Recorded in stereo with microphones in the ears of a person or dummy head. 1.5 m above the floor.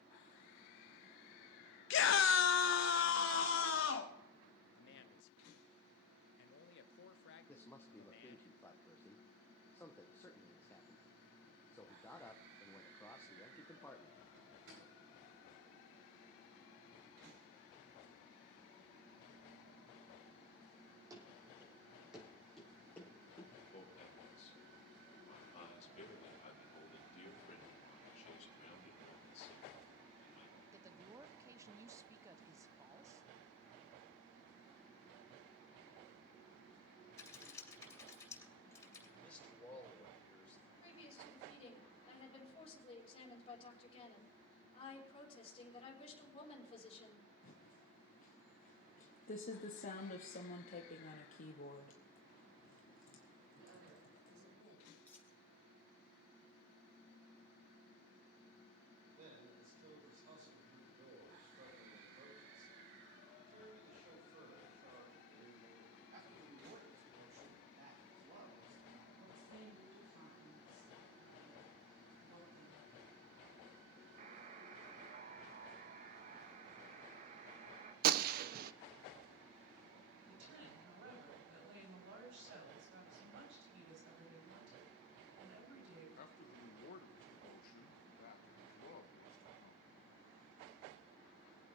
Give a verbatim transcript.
This must be what brings you, Five-Person. Something certainly has happened. So he got up and went across the empty compartment. Oh heavens. My eyes barely had behold a dear friend of mine chose grounded on the sea. That the glorification you speak of is false? Previous to defeating, I had been forcibly examined by Doctor Gannon, I protesting that I wished a woman physician. This is the sound of someone typing on a keyboard. Then, as Kilbert's hustle through the door, struggling with approaches, Terry, the chauffeur, charged the new lady. After the Morton's promotion, back in Florence, what's named the continents? Lieutenant, however, that lay in the large cell is about as much to eat as ever they wanted, and every day. After the reward of the promotion, back in Florence.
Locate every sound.
1.9 s a scream: 60° left (ahead or behind), 0.6 m; by 4.1 s 75° left (ahead or behind), 2.5 m
4.8 s a man speaking: 65° left (ahead or behind), 0.6 m
7.5 s a man speaking: 10° left (ahead or behind), 0.9 m
14.3 s a drawer: 80° right, 9.5 m
21.1 s running footsteps: 25° right (ahead or behind), 4.5 m; by 23.5 s 15° left (ahead or behind), 6 m
23.7 s a man speaking: 40° left (ahead or behind), 4 m
30.7 s a woman speaking: 20° right (ahead or behind), 0.8 m
37.1 s typing on a keyboard: 15° left (ahead or behind), 7 m
39.2 s a man speaking: 10° left (ahead or behind), 6.5 m
40.8 s a woman speaking: 25° left (ahead or behind), 5 m
47.4 s typing on a keyboard: 45° left (ahead or behind), 1.5 m
53.6 s a woman speaking: 90° right, 8.5 m
55.0 s a dropped coin: 10° left (ahead or behind), 4.5 m
59.1 s a man speaking: 50° right (ahead or behind), 7.5 m
66.1 s a man speaking: 45° right (ahead or behind), 4.5 m
69.2 s a woman speaking: 80° right, 8.5 m
74.2 s a buzzer: 50° right (ahead or behind), 1.2 m
78.0 s a gunshot: 55° right (ahead or behind), 0.6 m
80.3 s a woman speaking: 80° right, 9.5 m
86.2 s a man speaking: 50° left (ahead or behind), 1.0 m